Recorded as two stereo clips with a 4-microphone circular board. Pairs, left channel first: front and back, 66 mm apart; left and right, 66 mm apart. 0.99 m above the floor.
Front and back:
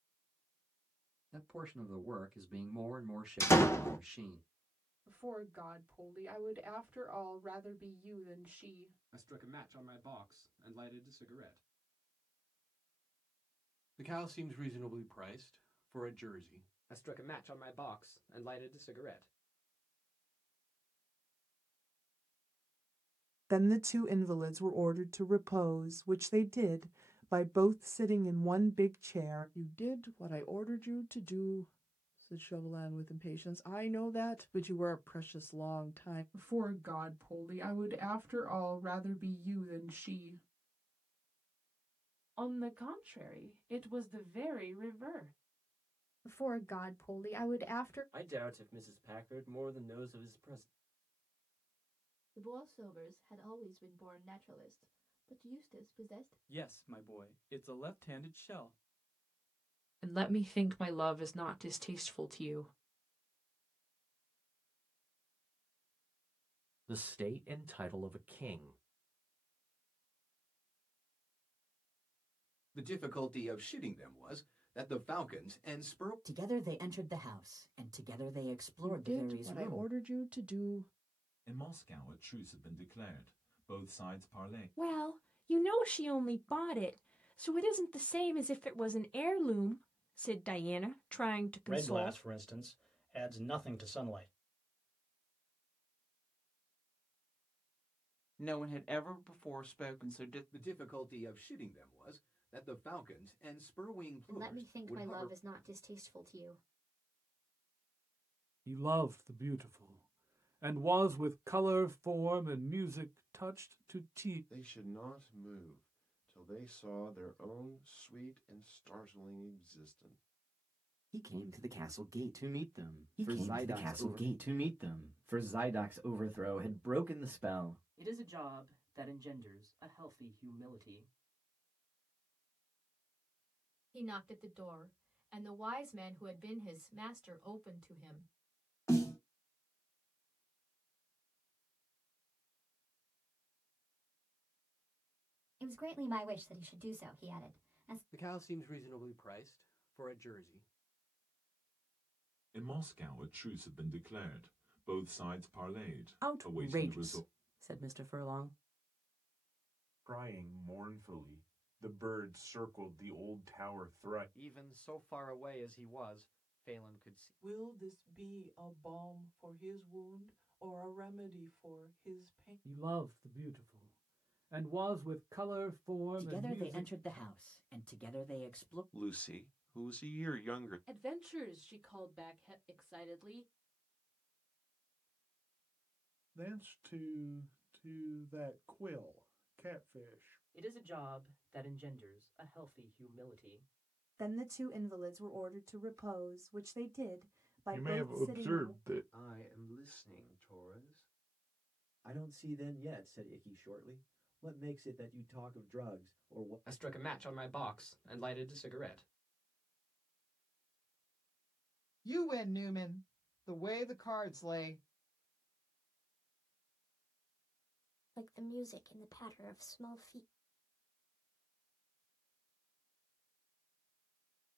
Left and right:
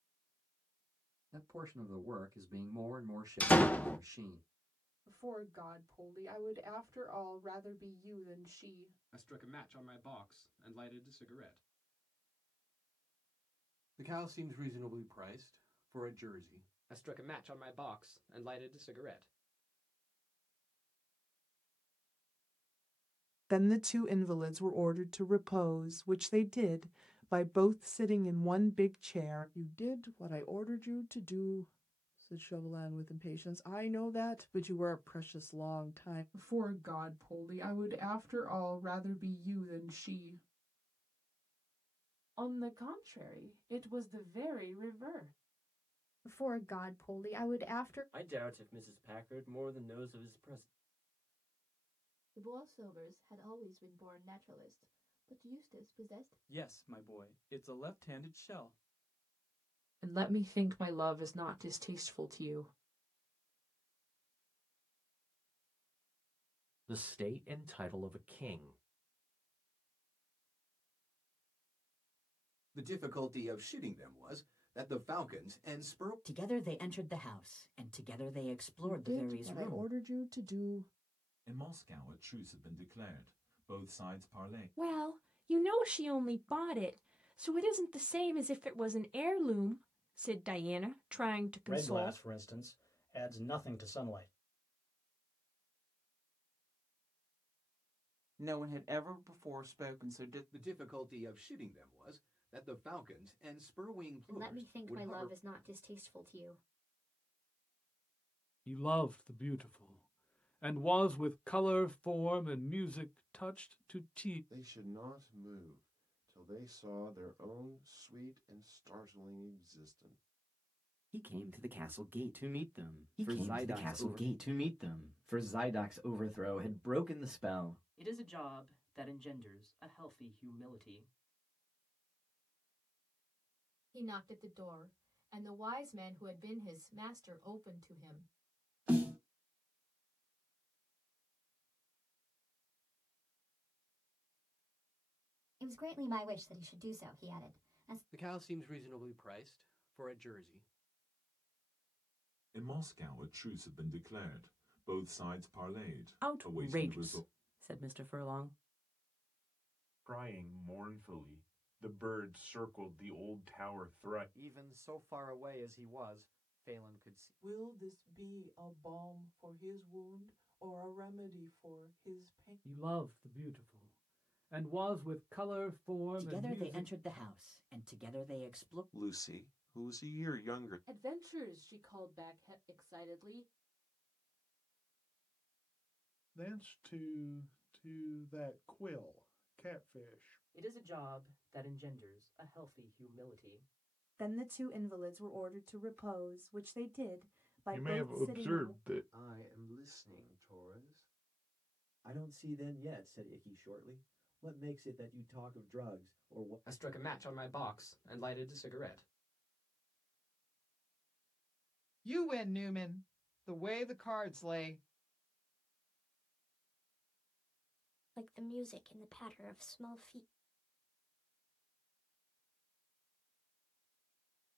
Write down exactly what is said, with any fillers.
That portion of the work is being more and more shaped by the machine. Before God, Poldy, I would after all rather be you than she. I struck a match on my box and lighted a cigarette. The cow seems reasonably priced for a Jersey. I struck a match on my box and lighted a cigarette. Then the two invalids were ordered to repose, which they did, by both sitting in one big chair. You did what I ordered you to do, said Chauvelin with impatience. I know that, but you were a precious long time. Before God, Poldy, I would after all rather be you than she. On the contrary, it was the very reverse. Before God, Poldy, I would after... I doubt if Missus Packard more than knows of his presence. The Bois-Silvers had always been born naturalists, but Eustace possessed... Yes, my boy, it's a left-handed shell. And let me think my love is not distasteful to you. The state and title of a king. The difficulty of shooting them was that the falcons and spur... Together they entered the house, and together they explored the various rooms. I ordered you to do... In Moscow, a truce had been declared. Both sides parleyed. Well, you know she only bought it, so it isn't the same as if it was an heirloom, said Diana, trying to console. Red glass, for instance, adds nothing to sunlight. No one had ever before spoken so... Di the difficulty of shooting them was that the falcons and spur-wing plovers... Let me think my love is not distasteful to you. He loved the beautiful, and was with colour, form, and music touched to teeth. They should not move till they saw their own sweet and startling existence. He came to the castle gate to meet them. He for came Zydok's to the castle over... gate to meet them. For Zydok's overthrow had broken the spell. It is a job that engenders a healthy humility. He knocked at the door, and the wise man who had been his master opened to him. It was greatly my wish that he should do so, he added. As the cow seems reasonably priced for a Jersey. In Moscow, a truce had been declared. Both sides parleyed. Outrageous, said Mister Furlong. Crying mournfully, the bird circled the old tower threat. Even so far away as he was, Phelan could see. Will this be a balm for his wound, or a remedy for his pain? He loved the beautiful, and was with colour, form, together and music. They entered the house, and together they explored. Lucy, who was a year younger. Adventures, she called back excitedly. Thence to, to that quill, catfish. It is a job that engenders a healthy humility. Then the two invalids were ordered to repose, which they did by you both may have observed that. I am listening, Torres. I don't see then yet, said Icky shortly. What makes it that you talk of drugs, or what? I struck a match on my box and lighted a cigarette. You win, Newman. The way the cards lay. Like the music and the patter of small feet.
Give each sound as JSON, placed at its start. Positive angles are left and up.
{"t": 1.3, "sound": "a man speaking", "azimuth_deg": -95, "distance_m": 1.3}
{"t": 3.4, "sound": "a door slam", "azimuth_deg": 30, "distance_m": 0.5}
{"t": 5.1, "sound": "a woman speaking", "azimuth_deg": -110, "distance_m": 2.0}
{"t": 9.1, "sound": "a man speaking", "azimuth_deg": 175, "distance_m": 1.7}
{"t": 14.0, "sound": "a man speaking", "azimuth_deg": -85, "distance_m": 1.3}
{"t": 16.9, "sound": "a man speaking", "azimuth_deg": -20, "distance_m": 0.7}
{"t": 23.5, "sound": "a woman speaking", "azimuth_deg": -165, "distance_m": 0.5}
{"t": 29.6, "sound": "a woman speaking", "azimuth_deg": 45, "distance_m": 0.5}
{"t": 36.3, "sound": "a woman speaking", "azimuth_deg": -120, "distance_m": 1.2}
{"t": 42.4, "sound": "a woman speaking", "azimuth_deg": -110, "distance_m": 1.5}
{"t": 46.2, "sound": "a woman speaking", "azimuth_deg": 45, "distance_m": 0.7}
{"t": 48.1, "sound": "a man speaking", "azimuth_deg": -145, "distance_m": 1.5}
{"t": 52.4, "sound": "a woman speaking", "azimuth_deg": -85, "distance_m": 1.1}
{"t": 56.5, "sound": "a man speaking", "azimuth_deg": 50, "distance_m": 0.7}
{"t": 60.0, "sound": "a woman speaking", "azimuth_deg": -85, "distance_m": 0.8}
{"t": 66.9, "sound": "a man speaking", "azimuth_deg": -140, "distance_m": 0.5}
{"t": 72.8, "sound": "a man speaking", "azimuth_deg": -70, "distance_m": 1.1}
{"t": 76.2, "sound": "a man speaking", "azimuth_deg": 170, "distance_m": 1.2}
{"t": 78.8, "sound": "a woman speaking", "azimuth_deg": -110, "distance_m": 0.8}
{"t": 81.5, "sound": "a man speaking", "azimuth_deg": -50, "distance_m": 1.8}
{"t": 84.8, "sound": "a woman speaking", "azimuth_deg": -40, "distance_m": 0.6}
{"t": 91.7, "sound": "a man speaking", "azimuth_deg": 85, "distance_m": 1.1}
{"t": 98.4, "sound": "a woman speaking", "azimuth_deg": -70, "distance_m": 0.8}
{"t": 100.5, "sound": "a man speaking", "azimuth_deg": -25, "distance_m": 0.8}
{"t": 104.3, "sound": "a woman speaking", "azimuth_deg": -145, "distance_m": 1.4}
{"t": 108.7, "sound": "a man speaking", "azimuth_deg": 160, "distance_m": 0.5}
{"t": 114.5, "sound": "a man speaking", "azimuth_deg": -70, "distance_m": 1.1}
{"t": 121.1, "sound": "a man speaking", "azimuth_deg": -150, "distance_m": 0.8}
{"t": 123.2, "sound": "a man speaking", "azimuth_deg": -160, "distance_m": 0.9}
{"t": 128.0, "sound": "a woman speaking", "azimuth_deg": 175, "distance_m": 1.7}
{"t": 133.9, "sound": "a woman speaking", "azimuth_deg": -100, "distance_m": 2.0}
{"t": 138.9, "sound": "a snare drum", "azimuth_deg": -30, "distance_m": 1.2}
{"t": 145.6, "sound": "a woman speaking", "azimuth_deg": -115, "distance_m": 1.7}
{"t": 148.1, "sound": "a man speaking", "azimuth_deg": 5, "distance_m": 0.6}
{"t": 152.5, "sound": "a man speaking", "azimuth_deg": -115, "distance_m": 1.6}
{"t": 156.2, "sound": "a woman speaking", "azimuth_deg": -150, "distance_m": 0.7}
{"t": 160.1, "sound": "a man speaking", "azimuth_deg": -160, "distance_m": 1.4}
{"t": 164.3, "sound": "a man speaking", "azimuth_deg": -65, "distance_m": 0.7}
{"t": 167.4, "sound": "a woman speaking", "azimuth_deg": -105, "distance_m": 2.0}
{"t": 172.7, "sound": "a man speaking", "azimuth_deg": -155, "distance_m": 0.6}
{"t": 176.2, "sound": "a man speaking", "azimuth_deg": -35, "distance_m": 0.8}
{"t": 178.9, "sound": "a man speaking", "azimuth_deg": 70, "distance_m": 0.6}
{"t": 180.9, "sound": "a woman speaking", "azimuth_deg": -100, "distance_m": 1.7}
{"t": 186.3, "sound": "a man speaking", "azimuth_deg": 150, "distance_m": 0.8}
{"t": 190.5, "sound": "a woman speaking", "azimuth_deg": -110, "distance_m": 2.0}
{"t": 194.2, "sound": "a woman speaking", "azimuth_deg": -145, "distance_m": 1.6}
{"t": 197.7, "sound": "a man speaking", "azimuth_deg": -155, "distance_m": 0.5}
{"t": 199.1, "sound": "a man speaking", "azimuth_deg": -65, "distance_m": 1.9}
{"t": 202.0, "sound": "a man speaking", "azimuth_deg": -120, "distance_m": 1.4}
{"t": 206.7, "sound": "a man speaking", "azimuth_deg": 75, "distance_m": 1.1}
{"t": 212.1, "sound": "a woman speaking", "azimuth_deg": 10, "distance_m": 0.7}
{"t": 218.2, "sound": "a woman speaking", "azimuth_deg": 10, "distance_m": 0.6}